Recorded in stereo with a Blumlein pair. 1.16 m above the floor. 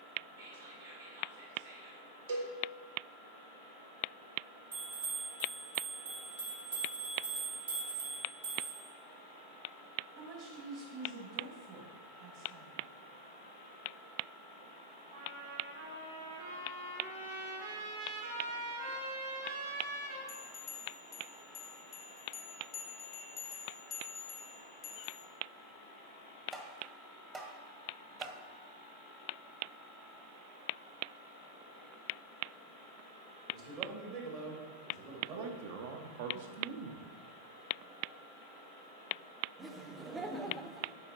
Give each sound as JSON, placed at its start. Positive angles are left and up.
{"t": 0.4, "sound": "whispering", "azimuth_deg": -65, "distance_m": 2.0}
{"t": 2.3, "sound": "a cowbell", "azimuth_deg": -60, "distance_m": 1.1}
{"t": 4.7, "sound": "a bell", "azimuth_deg": -65, "distance_m": 2.0}
{"t": 10.2, "sound": "a woman speaking", "azimuth_deg": -35, "distance_m": 1.5}
{"t": 15.1, "sound": "a trumpet", "azimuth_deg": -60, "distance_m": 2.0}
{"t": 20.3, "sound": "a bell", "azimuth_deg": 30, "distance_m": 0.7}
{"t": 26.5, "sound": "tapping", "azimuth_deg": -10, "distance_m": 0.9}
{"t": 33.5, "sound": "a man speaking", "azimuth_deg": -40, "distance_m": 1.4}
{"t": 35.3, "sound": "a man speaking", "azimuth_deg": -50, "distance_m": 0.7}
{"t": 39.6, "sound": "laughter", "azimuth_deg": -15, "distance_m": 0.7}